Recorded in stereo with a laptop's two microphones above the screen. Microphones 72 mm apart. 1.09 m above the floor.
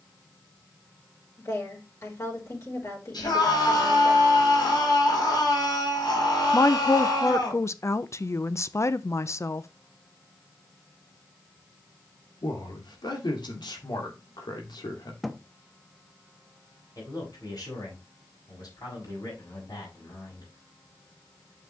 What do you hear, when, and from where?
1.4 s a woman speaking: 40° left (ahead or behind), 4.5 m
3.1 s a scream: 70° left (ahead or behind), 5.5 m
6.5 s a woman speaking: 40° left (ahead or behind), 0.5 m
12.4 s a man speaking: 75° left (ahead or behind), 2.5 m
15.2 s a thud: centre (ahead or behind), 0.6 m
16.9 s a man speaking: 65° left (ahead or behind), 6 m